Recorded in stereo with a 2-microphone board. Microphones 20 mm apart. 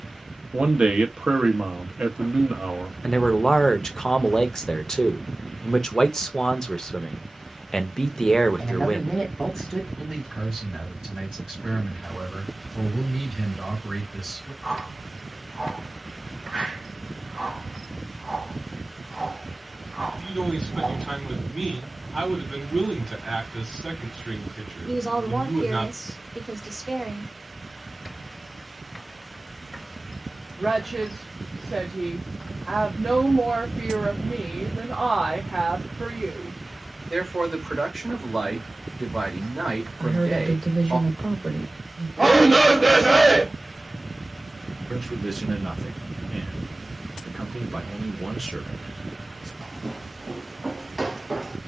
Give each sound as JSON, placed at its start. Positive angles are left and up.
{"t": 0.5, "sound": "a man speaking", "side_deg": -55, "distance_m": 0.8}
{"t": 3.0, "sound": "a man speaking", "side_deg": 30, "distance_m": 0.5}
{"t": 8.6, "sound": "a man speaking", "side_deg": 10, "distance_m": 1.7}
{"t": 9.9, "sound": "a man speaking", "side_deg": -25, "distance_m": 2.0}
{"t": 14.6, "sound": "a whoosh", "side_deg": -45, "distance_m": 1.6}
{"t": 20.1, "sound": "a man speaking", "side_deg": -35, "distance_m": 2.0}
{"t": 24.9, "sound": "a woman speaking", "side_deg": -5, "distance_m": 0.8}
{"t": 30.6, "sound": "a woman speaking", "side_deg": -35, "distance_m": 1.1}
{"t": 37.1, "sound": "a man speaking", "side_deg": -30, "distance_m": 1.9}
{"t": 40.0, "sound": "a woman speaking", "side_deg": -55, "distance_m": 1.3}
{"t": 42.2, "sound": "a shout", "side_deg": 10, "distance_m": 1.1}
{"t": 44.9, "sound": "a man speaking", "side_deg": 25, "distance_m": 1.3}
{"t": 49.6, "sound": "footsteps", "side_deg": 0, "distance_m": 1.7}